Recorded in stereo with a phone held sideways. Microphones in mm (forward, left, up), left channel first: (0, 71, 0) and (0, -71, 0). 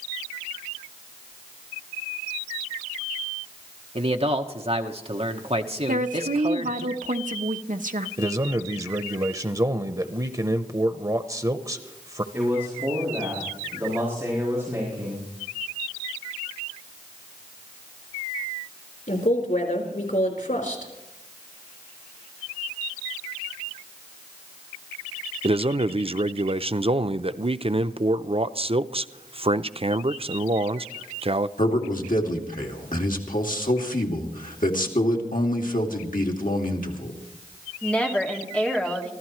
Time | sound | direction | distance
4.0 | a man speaking | 45° right (ahead or behind) | 1.0 m
5.9 | a woman speaking | 70° right (ahead or behind) | 0.9 m
8.2 | a man speaking | 30° right (ahead or behind) | 0.7 m
12.3 | a man speaking | 15° right (ahead or behind) | 6.5 m
19.1 | a woman speaking | 75° left (ahead or behind) | 4 m
25.4 | a man speaking | 45° right (ahead or behind) | 0.5 m
31.6 | a man speaking | 80° left | 2 m
37.8 | a woman speaking | 10° left (ahead or behind) | 2 m